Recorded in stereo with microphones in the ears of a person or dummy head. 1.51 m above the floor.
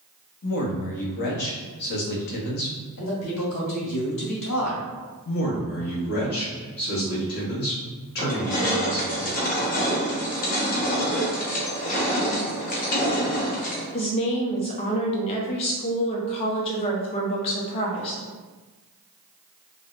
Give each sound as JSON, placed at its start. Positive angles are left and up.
{"t": 0.4, "sound": "a man speaking", "side_deg": 50, "distance_m": 0.8}
{"t": 3.0, "sound": "a man speaking", "side_deg": 65, "distance_m": 2.0}
{"t": 5.2, "sound": "a man speaking", "side_deg": 55, "distance_m": 1.3}
{"t": 8.2, "sound": "crushing", "side_deg": 40, "distance_m": 0.7}
{"t": 13.9, "sound": "a woman speaking", "side_deg": 35, "distance_m": 0.7}